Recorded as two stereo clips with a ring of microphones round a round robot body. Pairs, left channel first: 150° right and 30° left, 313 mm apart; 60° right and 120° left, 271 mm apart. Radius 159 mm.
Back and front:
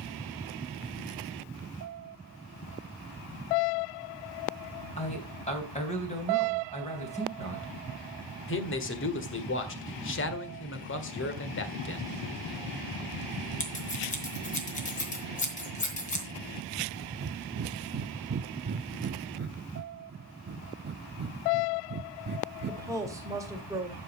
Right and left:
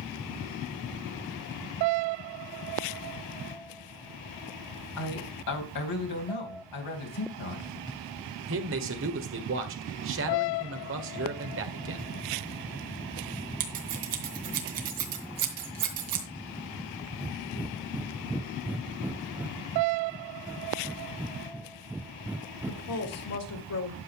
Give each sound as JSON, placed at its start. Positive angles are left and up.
{"t": 5.0, "sound": "a man speaking", "azimuth_deg": -80, "distance_m": 3.5}
{"t": 8.5, "sound": "a man speaking", "azimuth_deg": 160, "distance_m": 1.7}
{"t": 13.6, "sound": "scissors", "azimuth_deg": 140, "distance_m": 3.0}
{"t": 17.2, "sound": "breathing", "azimuth_deg": 40, "distance_m": 0.5}
{"t": 22.7, "sound": "a woman speaking", "azimuth_deg": -50, "distance_m": 2.0}